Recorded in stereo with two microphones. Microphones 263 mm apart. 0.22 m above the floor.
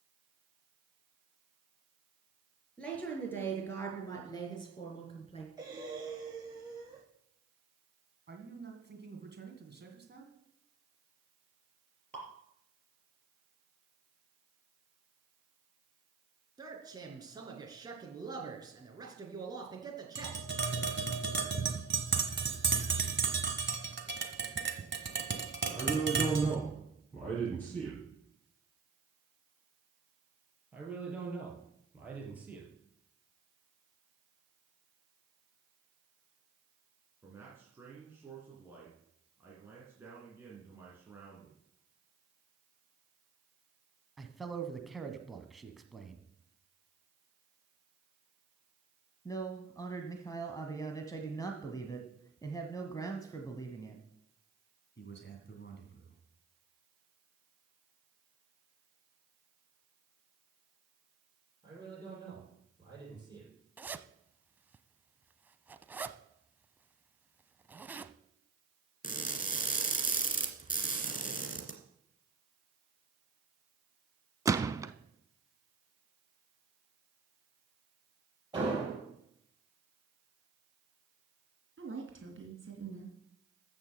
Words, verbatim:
Later in the day, the gardener might lay his formal complaint. Are you not thinking of returning to the surface now? Search him, some of you shirking lubbers, and the rest of you aloft and get the chest. I really don't know. I didn't see it. I really don't know. I didn't see it. From that strange source of light, I glanced down again to my surroundings. I fell over the carriage block, she explained. No, honored Mikhail Avianich, I do not believe it, and have no grounds for believing it. He was at the rendezvous. I really don't know. I didn't see it. I like Toby, said Una.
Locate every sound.
2.8 s a woman speaking: 5° left (ahead or behind), 4.5 m; by 5.5 s 25° left (ahead or behind), 3.5 m
5.6 s breathing: 15° right (ahead or behind), 4.5 m
8.3 s a man speaking: 40° right (ahead or behind), 2.5 m
12.1 s dripping: 5° left (ahead or behind), 5.5 m
16.6 s a man speaking: 15° right (ahead or behind), 3 m
20.1 s tapping: 45° right (ahead or behind), 1.6 m
25.7 s a man speaking: 5° left (ahead or behind), 6.5 m
30.7 s a man speaking: 5° right (ahead or behind), 4 m
37.2 s a man speaking: 10° right (ahead or behind), 3 m
44.2 s a man speaking: centre (ahead or behind), 1.5 m
49.2 s a man speaking: 15° left (ahead or behind), 1.2 m
55.0 s a man speaking: 45° left (ahead or behind), 2.5 m
61.6 s a man speaking: 15° right (ahead or behind), 6.5 m
63.8 s a zipper: 5° right (ahead or behind), 0.6 m
69.0 s crushing: 30° left (ahead or behind), 1.7 m
74.5 s a gunshot: 15° right (ahead or behind), 0.6 m
78.5 s an explosion: 15° right (ahead or behind), 6 m
81.8 s a woman speaking: 50° right (ahead or behind), 3 m